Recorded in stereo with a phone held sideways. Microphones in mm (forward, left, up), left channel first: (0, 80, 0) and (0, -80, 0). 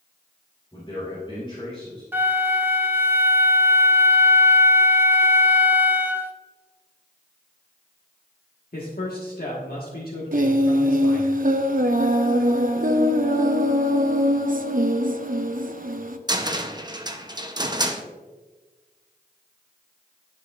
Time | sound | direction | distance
0.7 | a man speaking | 30° left (ahead or behind) | 3.5 m
2.1 | a flute | 15° right (ahead or behind) | 0.6 m
8.7 | a man speaking | 70° left (ahead or behind) | 1.4 m
10.3 | singing | 60° right (ahead or behind) | 0.6 m
16.3 | a cupboard door | 25° right (ahead or behind) | 0.7 m